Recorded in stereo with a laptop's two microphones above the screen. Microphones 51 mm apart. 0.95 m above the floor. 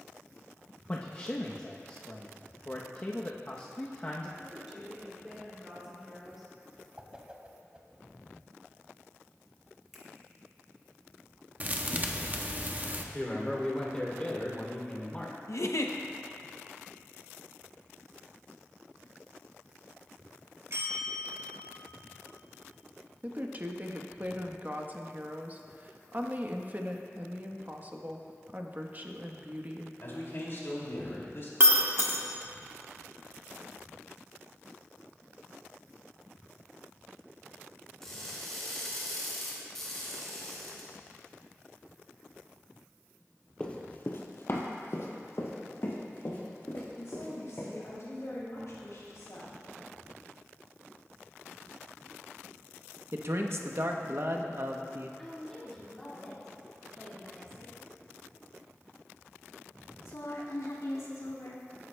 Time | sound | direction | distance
0.9 | a man speaking | 30° left (ahead or behind) | 0.8 m
4.4 | a woman speaking | 10° right (ahead or behind) | 2.5 m
7.0 | a whoosh | 20° right (ahead or behind) | 0.9 m
9.9 | a finger snap | 10° right (ahead or behind) | 1.5 m
11.6 | a thud | 30° right (ahead or behind) | 0.6 m
13.1 | a man speaking | 20° left (ahead or behind) | 3 m
15.5 | a giggle | 70° left (ahead or behind) | 0.6 m
20.7 | a bell | 60° right (ahead or behind) | 2.5 m
23.2 | a woman speaking | 35° right (ahead or behind) | 1.0 m
30.0 | a man speaking | 50° left (ahead or behind) | 2.5 m
31.6 | breaking glass | 55° right (ahead or behind) | 1.1 m
38.0 | crushing | 10° left (ahead or behind) | 2.5 m
43.6 | running footsteps | 20° left (ahead or behind) | 1.3 m
47.0 | a woman speaking | 75° left (ahead or behind) | 2.5 m
53.1 | a man speaking | 55° right (ahead or behind) | 0.8 m
55.2 | a woman speaking | 10° left (ahead or behind) | 1.8 m
60.0 | a woman speaking | 80° left | 2.5 m